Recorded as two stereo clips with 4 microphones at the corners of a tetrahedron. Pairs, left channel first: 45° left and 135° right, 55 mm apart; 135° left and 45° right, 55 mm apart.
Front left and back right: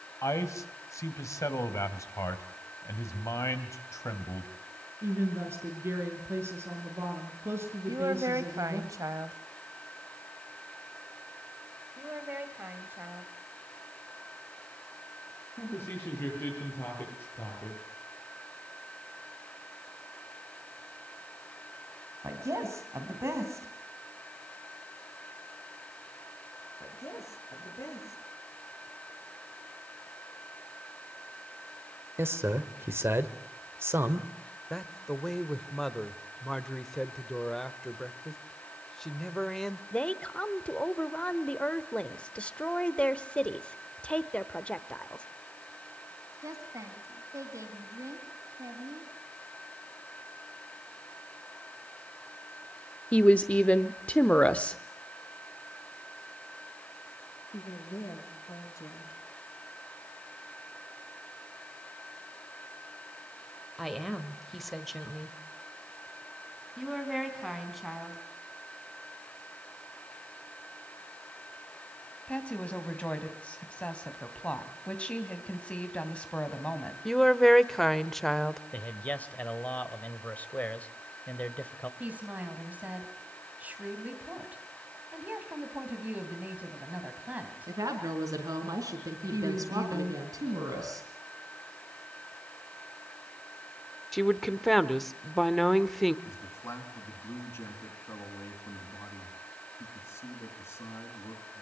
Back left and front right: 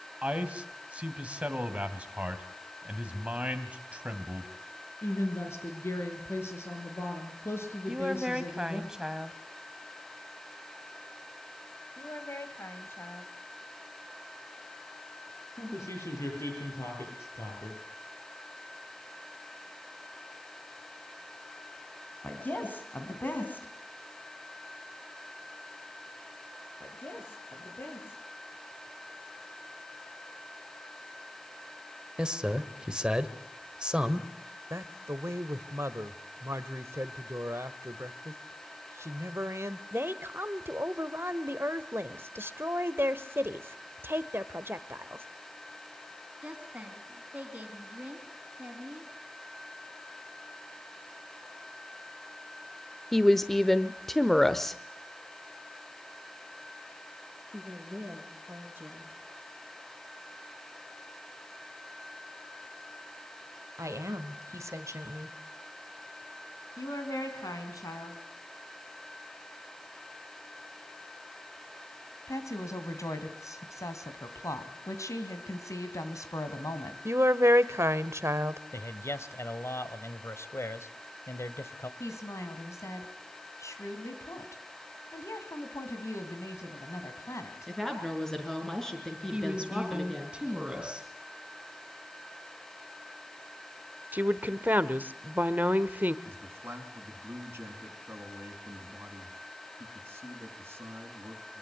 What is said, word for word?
Ice seemed to settle about his heart, and his mind trembled. Even thus did Gerion place us on the bottom, close to the bases of the... You are very kind, child. You are very kind, child. Conversation drifted from topic to topic. But yes, of the best. But yes, of the best. Yes, sir, he said. Some. That's the way with Mother, Marjorie said to Dora after breakfast. She never an... They come to overrun the Earthlings, destroy their cities, take their projectiles. Just fancy. They gave him drink, heavy. He was even timorous. They will hold you. I am, he said gently. You are very kind, child. Patsy was overjoyed at the success of her plot, which she had conceived on the spur of the moment. You are very kind, child. They had guessed at a law of inverse squares, and their difficult... He smiled and said, shrewdly put. And yet from the point of view of the native of another planet... If Abner was at home, I should think he'd he been swapping again. Timorous. She would confound us by knowing things. As the flap of the blue jacket fell away from the body, he could see that the side worked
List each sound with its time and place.
0.2 s a man speaking: 20° left, 2.5 m
5.0 s a woman speaking: straight behind, 5 m
7.9 s a woman speaking: 125° right, 2.0 m
12.0 s a woman speaking: 175° left, 2.5 m
15.6 s a man speaking: 95° left, 9.5 m
22.2 s a woman speaking: 170° right, 3.5 m
26.8 s a woman speaking: 85° left, 6.5 m
32.2 s a man speaking: 115° right, 1.6 m
34.7 s a man speaking: 35° right, 1.2 m
39.9 s a woman speaking: 15° right, 1.1 m
46.4 s a woman speaking: 110° right, 4.5 m
53.1 s a woman speaking: 60° left, 0.8 m
57.5 s a woman speaking: 20° left, 6.5 m
63.8 s a woman speaking: 40° right, 2 m
66.8 s a woman speaking: 135° left, 4 m
72.3 s a woman speaking: 115° left, 2.5 m
77.0 s a woman speaking: 35° right, 1.1 m
78.7 s a man speaking: 105° left, 1.5 m
82.0 s a woman speaking: 165° left, 3 m
87.7 s a woman speaking: 140° right, 4.5 m
89.3 s a woman speaking: 120° right, 7 m
94.1 s a woman speaking: 40° right, 1.1 m
96.2 s a man speaking: 5° left, 5 m